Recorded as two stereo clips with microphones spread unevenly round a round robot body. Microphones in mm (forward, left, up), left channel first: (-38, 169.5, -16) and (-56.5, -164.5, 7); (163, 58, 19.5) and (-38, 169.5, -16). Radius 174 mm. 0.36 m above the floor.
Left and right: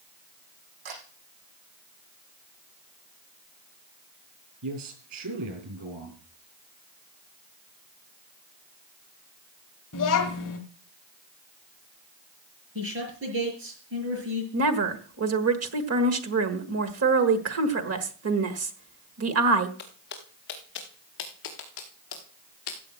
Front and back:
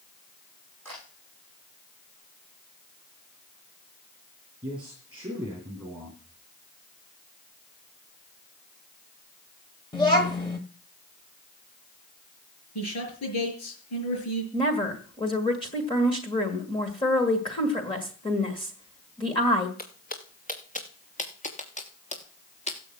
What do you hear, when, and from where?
0.8 s a camera shutter: 110° right, 8 m
4.6 s a man speaking: 135° right, 7.5 m
9.9 s a child speaking: 45° left, 1.5 m
12.8 s a man speaking: 35° right, 6 m
14.5 s a woman speaking: 100° right, 1.6 m
19.8 s footsteps: 25° left, 3 m; by 23.0 s 35° left, 4.5 m